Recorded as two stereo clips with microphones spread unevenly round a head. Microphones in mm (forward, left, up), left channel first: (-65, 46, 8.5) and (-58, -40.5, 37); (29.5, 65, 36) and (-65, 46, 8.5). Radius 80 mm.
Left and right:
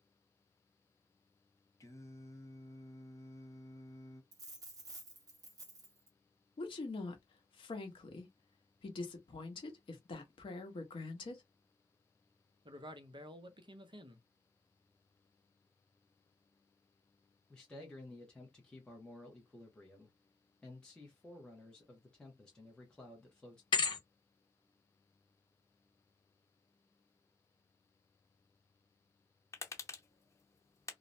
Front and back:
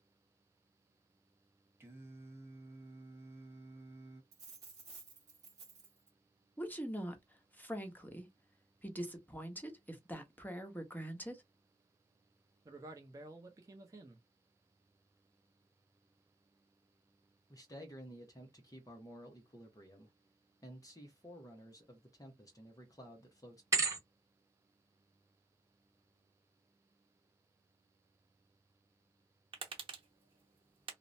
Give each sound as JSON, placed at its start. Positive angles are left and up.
{"t": 1.8, "sound": "singing", "azimuth_deg": 135, "distance_m": 1.1}
{"t": 4.3, "sound": "a dropped coin", "azimuth_deg": -95, "distance_m": 0.6}
{"t": 6.6, "sound": "a woman speaking", "azimuth_deg": 85, "distance_m": 0.8}
{"t": 12.7, "sound": "a man speaking", "azimuth_deg": -125, "distance_m": 0.6}
{"t": 17.5, "sound": "a man speaking", "azimuth_deg": 60, "distance_m": 0.7}
{"t": 23.7, "sound": "a thud", "azimuth_deg": 125, "distance_m": 1.0}
{"t": 29.5, "sound": "tapping", "azimuth_deg": 155, "distance_m": 0.8}